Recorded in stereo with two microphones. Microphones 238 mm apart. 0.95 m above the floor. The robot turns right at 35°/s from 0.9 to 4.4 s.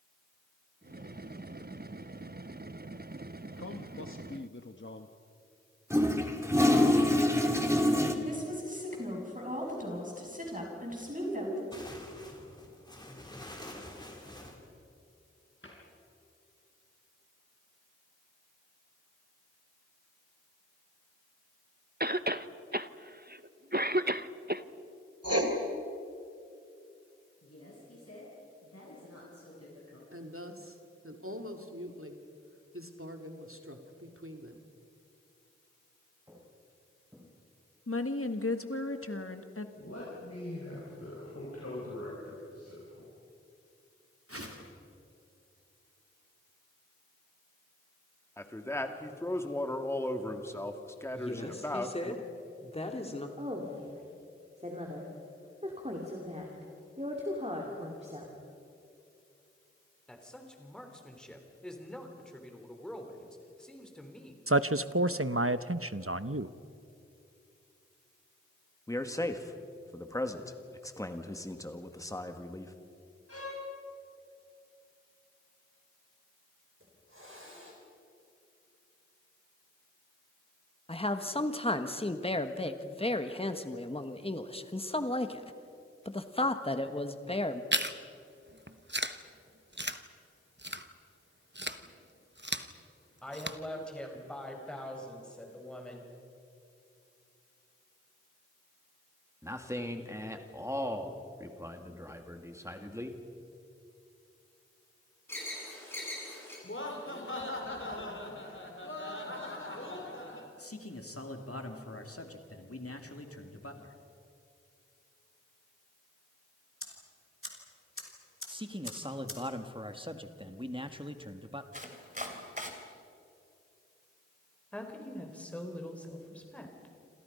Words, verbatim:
Come, must be, Little John. This was a signal for all the dolls to sit up and smooth out. And thus, and almost mutely, this bargain was struck between them. Money and goods were returned, and let me have the hotel director, said Paul. After that, he throws water all over himself, scatters yes, it about. He said, that is not. Oh, said Mother, not quite so bad. You're too hard on yourself. That such marksmanship is not attributable to whirlwinds seems to me. Such as forcing my attentions on you. We are safe, for the present, exclaimed Jacinto with a sigh of relief. I have sometimes seen bear baked very handsomely among the English, and some like it, but the thought that it was bear... I have left him five thousand, said the woman. Nothing at all, replied the driver decidedly. Seeking a solid bottom for our subject, then, we naturally turned to Butler. Seeking a solid bottom for our subject, then, we naturally turned to Butler. How can you have so little self-respect?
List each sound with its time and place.
3.6 s a man speaking: 75° left (ahead or behind), 1.0 m; by 5.2 s 50° left (ahead or behind), 1.0 m
5.9 s a toilet flushing: 10° right (ahead or behind), 1.9 m
8.2 s a woman speaking: 35° right (ahead or behind), 6.5 m
11.7 s tearing paper: 15° left (ahead or behind), 3.5 m
15.6 s a cupboard door: 55° left (ahead or behind), 5 m
22.0 s a cough: 40° right (ahead or behind), 0.8 m
25.2 s writing: 80° right, 3 m
27.4 s a woman speaking: 80° left, 7.5 m
30.1 s a woman speaking: 65° right (ahead or behind), 2 m
36.3 s footsteps: 15° right (ahead or behind), 7.5 m; by 37.3 s 5° right (ahead or behind), 7 m
37.9 s a woman speaking: 65° left (ahead or behind), 1.6 m
39.8 s a man speaking: 85° left, 5.5 m
44.3 s a whoosh: 70° right (ahead or behind), 3 m
48.4 s a man speaking: 10° left (ahead or behind), 1.9 m
51.1 s a woman speaking: 25° left (ahead or behind), 2.0 m
53.4 s a woman speaking: 25° right (ahead or behind), 2.5 m
60.1 s a man speaking: 5° left (ahead or behind), 3.5 m
64.5 s a man speaking: 65° right (ahead or behind), 0.8 m
68.9 s a man speaking: 15° left (ahead or behind), 1.7 m
73.3 s a violin: 70° left (ahead or behind), 5.5 m
76.8 s a hiss: 60° right (ahead or behind), 5 m
80.9 s a man speaking: 25° left (ahead or behind), 1.4 m
87.7 s chewing: 50° right (ahead or behind), 1.0 m
93.2 s a woman speaking: 5° left (ahead or behind), 5 m
99.4 s a man speaking: 10° right (ahead or behind), 2 m
105.3 s an alarm: 10° left (ahead or behind), 9.5 m
106.6 s laughter: 55° left (ahead or behind), 3.5 m
110.6 s a man speaking: 70° left (ahead or behind), 2.5 m
116.8 s ticking: 60° left (ahead or behind), 3.5 m
118.5 s a man speaking: 20° right (ahead or behind), 1.4 m
121.7 s chopping: 30° right (ahead or behind), 3 m
124.7 s a woman speaking: 5° left (ahead or behind), 3.5 m